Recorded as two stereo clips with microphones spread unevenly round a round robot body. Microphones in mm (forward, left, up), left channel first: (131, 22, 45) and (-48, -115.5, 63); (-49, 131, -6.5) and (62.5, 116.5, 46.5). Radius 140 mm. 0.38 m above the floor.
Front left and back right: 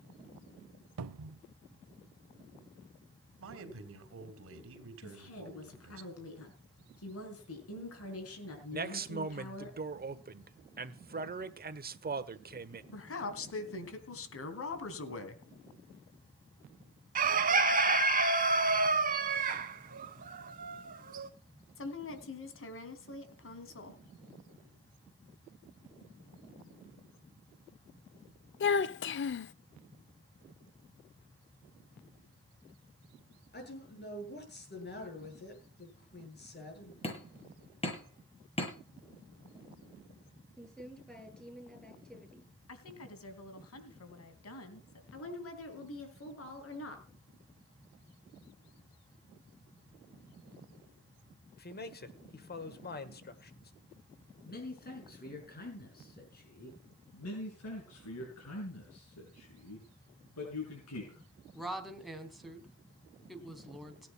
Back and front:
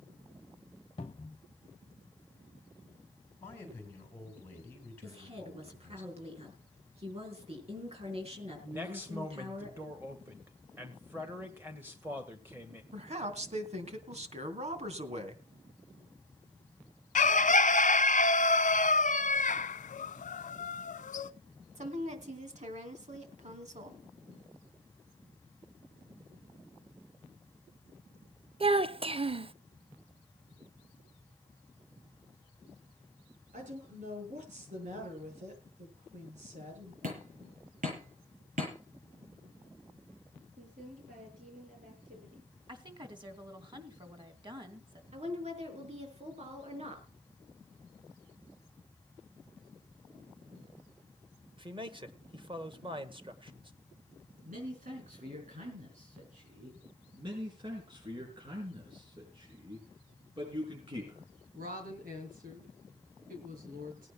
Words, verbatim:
My opinion, old lady, returns. His head was proudly up. He was the incarnation of Next moment, power. The door opened, and Frederick and his father came in. Perhaps they think it will scare robbers away. Something that seizes tyrannously upon the soul. Dota. I don't know what's the matter with it, the queen said. Consumed by a demon of activity. I think I deserve a little honey for what I have done. So. I wonder whether it will be a full ball or not. If he makes it, he follows my instructions. Many thanks for your kindness, said she. Many thanks for your kindness, said she. But you can keep it. Rawdon answered. It was Lord's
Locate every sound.
1.0 s a cupboard door: 135° right, 0.7 m
3.4 s a man speaking: 130° right, 3 m
5.0 s a woman speaking: 30° left, 4.5 m
8.7 s a man speaking: 100° right, 1.5 m
12.9 s a man speaking: 25° left, 3 m
17.1 s a bird: 160° left, 0.6 m
21.8 s a woman speaking: 15° left, 3 m
28.6 s a child speaking: 50° left, 0.7 m
33.5 s a woman speaking: 5° right, 8.5 m
37.0 s hammering: 25° right, 8 m
40.6 s a woman speaking: 50° right, 8.5 m
42.7 s a woman speaking: 45° left, 3 m
45.1 s a woman speaking: 20° left, 5 m
51.6 s a man speaking: 50° left, 1.7 m
54.4 s a man speaking: 10° right, 6 m
57.1 s a man speaking: 40° left, 5.5 m
61.5 s a woman speaking: 50° right, 3 m